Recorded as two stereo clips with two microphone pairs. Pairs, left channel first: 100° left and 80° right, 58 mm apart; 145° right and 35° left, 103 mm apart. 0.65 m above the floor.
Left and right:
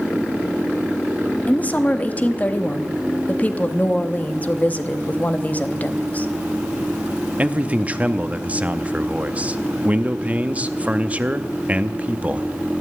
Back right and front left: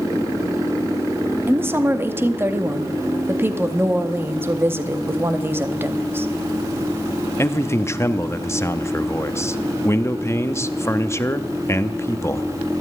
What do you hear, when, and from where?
1.5 s a woman speaking: 75° left, 0.8 m
7.4 s a man speaking: 120° right, 0.6 m